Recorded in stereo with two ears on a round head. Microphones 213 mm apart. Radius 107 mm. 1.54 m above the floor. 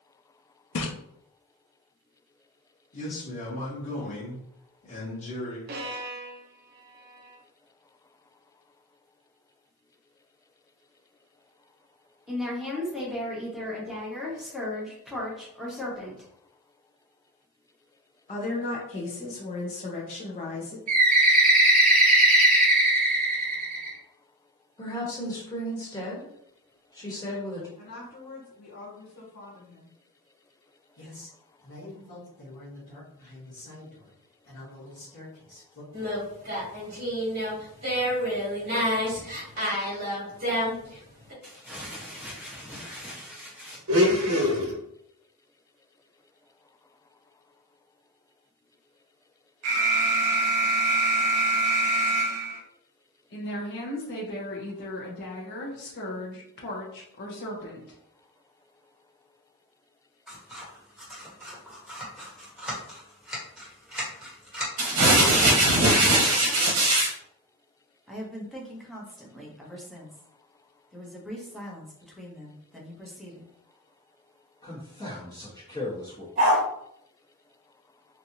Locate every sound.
0.8 s a splash: 55° left (ahead or behind), 0.6 m
2.9 s a man speaking: 30° left (ahead or behind), 1.2 m
5.7 s a violin: 40° right (ahead or behind), 0.6 m
12.3 s a woman speaking: centre (ahead or behind), 1.1 m
18.3 s a woman speaking: 30° left (ahead or behind), 0.9 m
20.9 s a bird: 35° right (ahead or behind), 0.9 m
24.8 s a woman speaking: 15° left (ahead or behind), 1.1 m
27.8 s a woman speaking: 75° left (ahead or behind), 1.4 m
31.0 s a man speaking: 55° left (ahead or behind), 1.6 m
35.9 s singing: 40° right (ahead or behind), 1.4 m
41.4 s crumpling: 5° right (ahead or behind), 0.9 m
43.9 s a blender: 60° right (ahead or behind), 1.0 m
49.6 s an alarm: 65° right (ahead or behind), 0.8 m
53.3 s a woman speaking: 45° left (ahead or behind), 1.0 m
60.3 s scissors: 5° right (ahead or behind), 1.1 m
64.8 s crumpling: 70° right (ahead or behind), 0.9 m
68.1 s a woman speaking: centre (ahead or behind), 0.8 m
74.6 s a man speaking: 20° left (ahead or behind), 1.2 m
76.4 s a dog barking: 30° right (ahead or behind), 1.3 m